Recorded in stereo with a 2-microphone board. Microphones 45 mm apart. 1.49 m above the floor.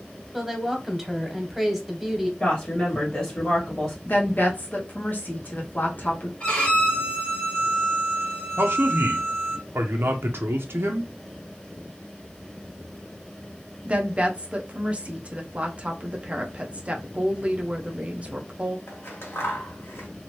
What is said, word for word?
Well, they welcomed her and praised the beauty. Goss remembered this remarkable. Then Beth slipped from her seat to the flat top of... How should he? Are you not betrothed to him? Then Beth slipped from her seat to the flat top of the parapet, stepped boldly to where the reins were pulled.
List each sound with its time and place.
0.3 s a woman speaking: centre (ahead or behind), 0.9 m
2.4 s a woman speaking: 15° left (ahead or behind), 1.7 m
4.0 s a woman speaking: 40° left (ahead or behind), 1.1 m
6.4 s a violin: 25° left (ahead or behind), 1.7 m
8.6 s a man speaking: 55° right (ahead or behind), 0.5 m
13.8 s a woman speaking: 30° right (ahead or behind), 0.6 m
18.9 s scissors: 60° left (ahead or behind), 0.9 m